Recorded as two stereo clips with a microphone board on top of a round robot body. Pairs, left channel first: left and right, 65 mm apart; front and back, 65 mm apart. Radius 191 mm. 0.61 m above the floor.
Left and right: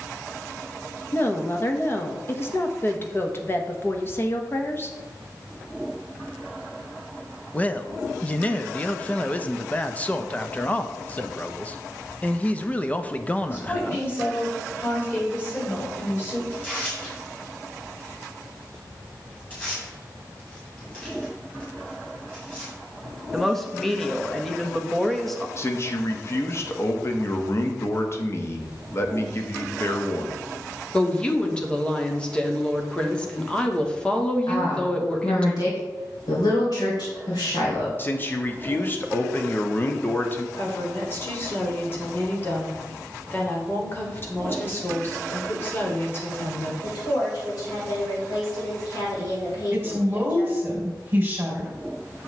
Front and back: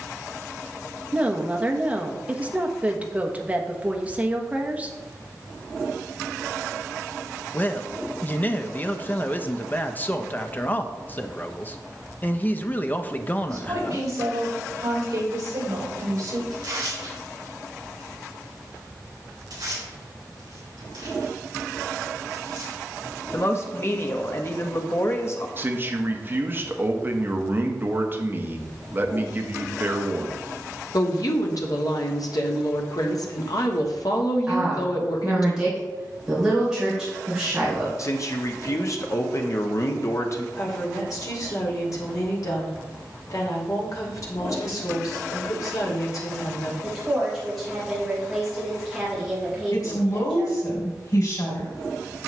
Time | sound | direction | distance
1.1 | a woman speaking | 120° left | 1.4 m
7.5 | a man speaking | 35° left | 0.9 m
13.5 | a woman speaking | 145° left | 4.5 m
16.5 | tearing paper | 155° left | 4 m
23.3 | a woman speaking | 5° left | 1.4 m
25.6 | a man speaking | 130° left | 1.4 m
30.9 | a woman speaking | 15° left | 1.7 m
34.5 | a woman speaking | 100° left | 3 m
38.0 | a man speaking | 35° left | 1.3 m
40.5 | a woman speaking | 35° left | 2.5 m
46.8 | a woman speaking | 90° left | 3.5 m
49.7 | a woman speaking | 25° right | 3 m